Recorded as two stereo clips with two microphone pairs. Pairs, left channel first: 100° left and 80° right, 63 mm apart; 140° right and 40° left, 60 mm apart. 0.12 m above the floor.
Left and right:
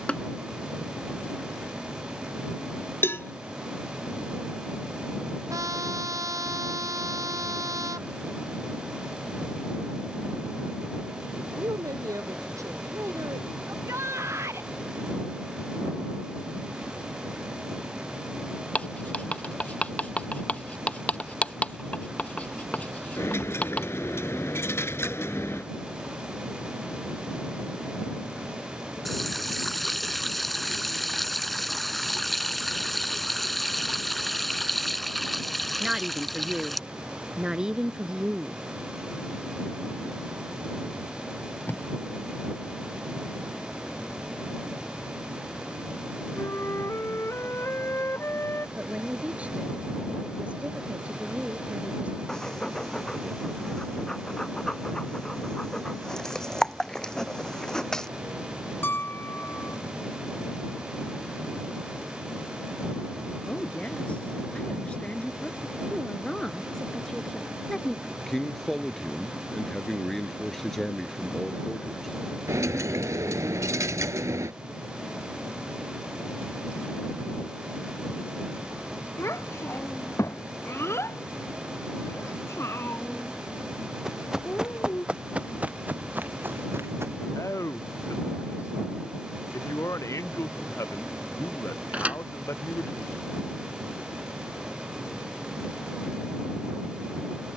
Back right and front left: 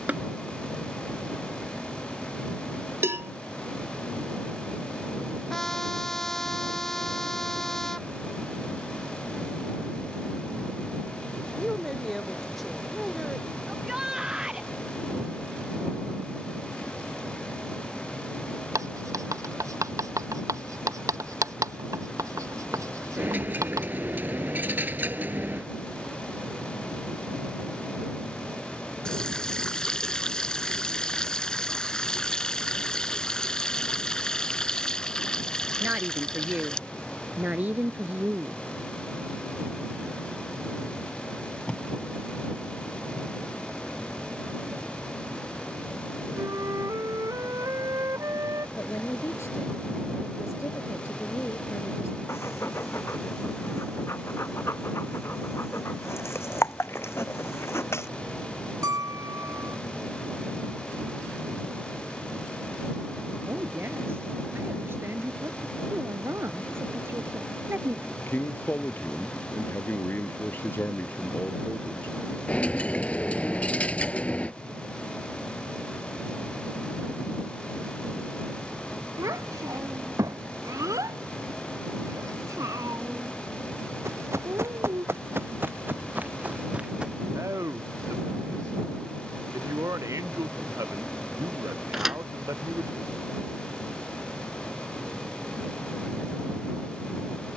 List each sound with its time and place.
0.1 s tapping: 65° left
3.0 s a cowbell: 65° left
5.5 s a trumpet: 55° right
11.6 s a woman speaking: 50° right
13.7 s a shout: 35° right
18.8 s writing: 35° left
23.2 s a dropped coin: 85° left
29.1 s a running tap: 175° left
35.8 s a woman speaking: 5° right
41.7 s tape being pulled: 150° left
46.4 s a flute: 60° left
48.8 s a woman speaking: 140° right
52.3 s breathing: straight behind
58.8 s a piano: 50° left
63.5 s a woman speaking: 45° left
65.9 s a woman speaking: 25° left
68.2 s a man speaking: 175° right
72.5 s a dropped coin: 80° right
79.2 s a child speaking: 60° left
84.0 s running footsteps: 5° left; by 87.2 s 35° right
87.3 s a man speaking: 65° left
91.9 s a thud: 30° right